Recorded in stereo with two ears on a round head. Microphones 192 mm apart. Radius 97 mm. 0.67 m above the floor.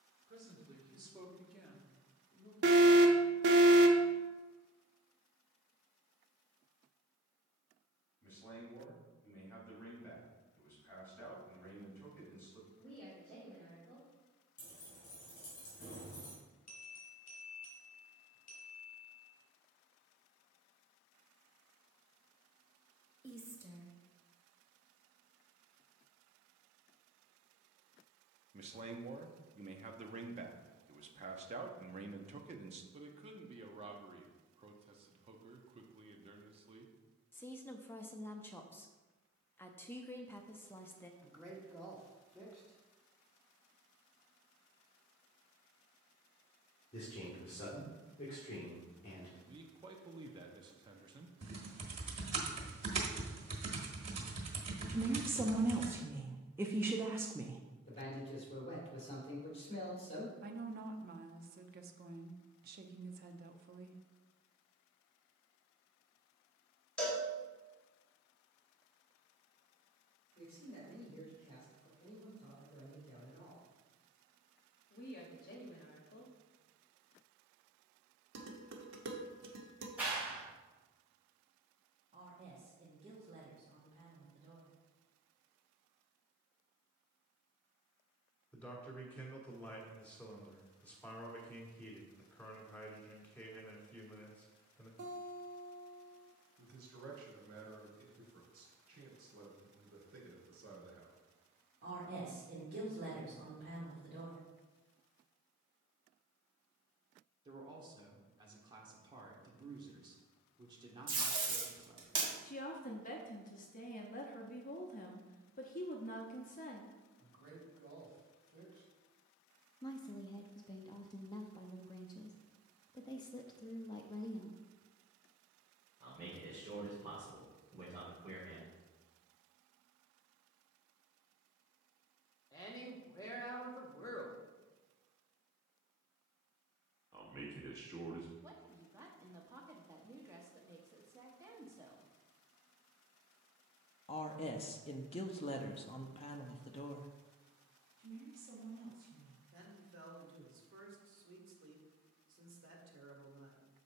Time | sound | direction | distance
0.3 | a woman speaking | 40° right (ahead or behind) | 2.5 m
2.6 | an alarm | 60° right (ahead or behind) | 0.8 m
8.2 | a man speaking | 10° left (ahead or behind) | 3.5 m
12.8 | a woman speaking | 10° left (ahead or behind) | 1.9 m
14.6 | keys jangling | 45° left (ahead or behind) | 3.5 m
16.7 | a bell | 45° left (ahead or behind) | 2 m
23.2 | a woman speaking | 10° right (ahead or behind) | 1.0 m
28.5 | a man speaking | 35° right (ahead or behind) | 0.7 m
32.9 | a man speaking | 30° right (ahead or behind) | 0.7 m
37.3 | a woman speaking | 10° left (ahead or behind) | 0.5 m
41.2 | a man speaking | 5° left (ahead or behind) | 1.5 m
46.9 | a man speaking | 30° left (ahead or behind) | 1.8 m
49.5 | a man speaking | 20° right (ahead or behind) | 0.6 m
51.4 | typing on a keyboard | 30° right (ahead or behind) | 1.2 m
54.9 | a woman speaking | 10° right (ahead or behind) | 0.5 m
57.9 | a man speaking | 30° left (ahead or behind) | 2.5 m
60.4 | a woman speaking | 45° right (ahead or behind) | 0.7 m
67.0 | a cowbell | 5° left (ahead or behind) | 1.5 m
70.3 | a man speaking | 30° left (ahead or behind) | 2.5 m
74.9 | a woman speaking | 45° left (ahead or behind) | 1.0 m
78.3 | dishes clattering | 60° right (ahead or behind) | 1.0 m
80.0 | a clap | 10° right (ahead or behind) | 3 m
82.1 | a woman speaking | 30° right (ahead or behind) | 1.2 m
88.5 | a man speaking | 5° left (ahead or behind) | 1.4 m
95.0 | a guitar | 55° right (ahead or behind) | 1.1 m
96.6 | a man speaking | 70° right (ahead or behind) | 2.5 m
101.8 | a woman speaking | 50° right (ahead or behind) | 2 m
107.5 | a man speaking | 20° right (ahead or behind) | 1.5 m
111.1 | tape being pulled | 25° right (ahead or behind) | 1.5 m
112.5 | a woman speaking | 40° left (ahead or behind) | 0.8 m
117.2 | a man speaking | 50° right (ahead or behind) | 3 m
119.8 | a woman speaking | 20° left (ahead or behind) | 0.5 m
126.0 | a man speaking | 20° right (ahead or behind) | 2 m
132.5 | a woman speaking | 15° left (ahead or behind) | 1.1 m
137.1 | a man speaking | 15° right (ahead or behind) | 1.1 m
138.4 | a woman speaking | 15° right (ahead or behind) | 0.9 m
144.1 | a woman speaking | 30° left (ahead or behind) | 0.5 m
148.0 | a woman speaking | 45° right (ahead or behind) | 1.0 m
149.5 | a man speaking | 65° right (ahead or behind) | 1.8 m